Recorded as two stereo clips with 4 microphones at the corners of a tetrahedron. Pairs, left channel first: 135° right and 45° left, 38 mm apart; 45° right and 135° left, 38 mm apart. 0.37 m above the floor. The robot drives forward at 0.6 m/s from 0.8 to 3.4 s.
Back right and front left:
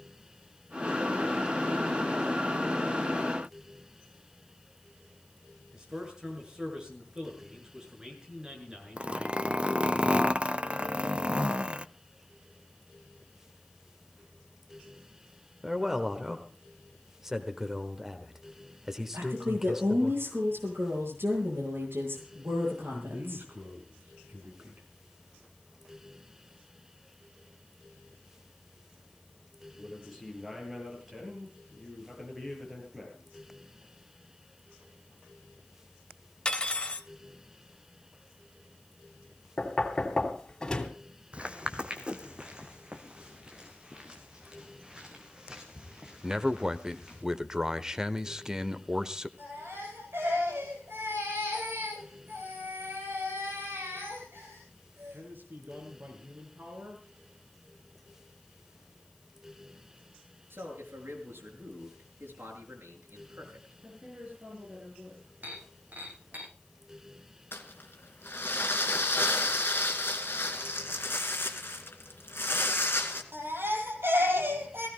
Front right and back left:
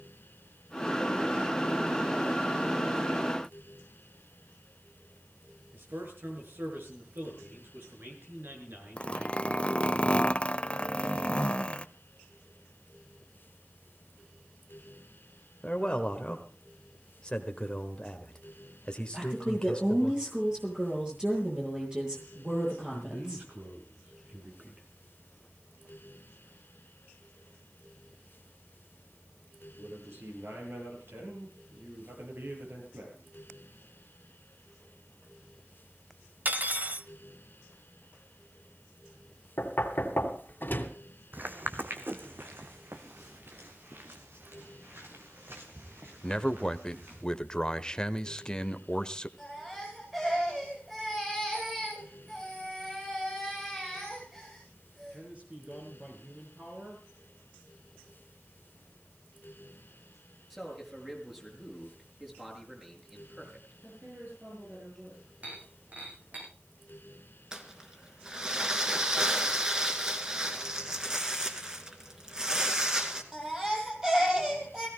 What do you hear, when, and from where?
5.7 s a man speaking: 115° left, 6.5 m
9.0 s a zipper: 5° right, 0.6 m
15.6 s a man speaking: 25° right, 1.4 m
19.1 s a woman speaking: 65° left, 8 m
22.9 s a man speaking: 80° left, 4.5 m
29.7 s a man speaking: 130° left, 8.5 m
36.5 s cutlery clinking: 160° left, 1.1 m
39.6 s knocking: 65° right, 2.5 m
41.3 s footsteps: 100° left, 1.1 m; by 47.2 s 120° left, 5.5 m
46.2 s a man speaking: 10° right, 0.9 m
49.4 s a baby crying: 55° left, 9 m
55.1 s a man speaking: 75° left, 4 m
60.5 s a man speaking: 55° left, 5.5 m
63.8 s a woman speaking: 100° left, 8.5 m
65.4 s breaking glass: 85° left, 8.5 m
67.5 s crumpling: 155° right, 2.5 m
73.3 s a baby crying: 60° left, 3.5 m